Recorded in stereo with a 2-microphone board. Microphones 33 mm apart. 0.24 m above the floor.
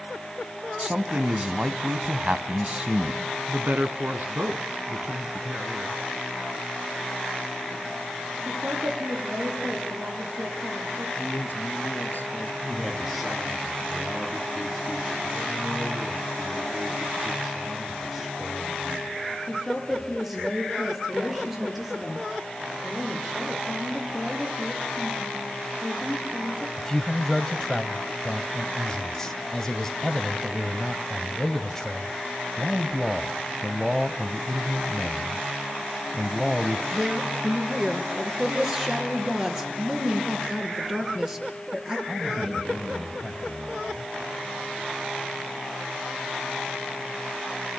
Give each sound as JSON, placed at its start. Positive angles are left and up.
{"t": 0.8, "sound": "a man speaking", "side_deg": -35, "distance_m": 1.6}
{"t": 3.5, "sound": "a woman speaking", "side_deg": -60, "distance_m": 2.0}
{"t": 8.4, "sound": "a woman speaking", "side_deg": -70, "distance_m": 7.5}
{"t": 11.2, "sound": "a man speaking", "side_deg": 60, "distance_m": 2.0}
{"t": 12.6, "sound": "a man speaking", "side_deg": -5, "distance_m": 5.5}
{"t": 19.5, "sound": "a woman speaking", "side_deg": -10, "distance_m": 5.5}
{"t": 21.1, "sound": "a woman speaking", "side_deg": -5, "distance_m": 7.0}
{"t": 23.7, "sound": "a woman speaking", "side_deg": -15, "distance_m": 6.0}
{"t": 26.8, "sound": "a man speaking", "side_deg": 10, "distance_m": 1.1}
{"t": 32.6, "sound": "a man speaking", "side_deg": -10, "distance_m": 1.2}
{"t": 36.9, "sound": "a woman speaking", "side_deg": -20, "distance_m": 5.0}
{"t": 42.1, "sound": "a man speaking", "side_deg": -15, "distance_m": 7.5}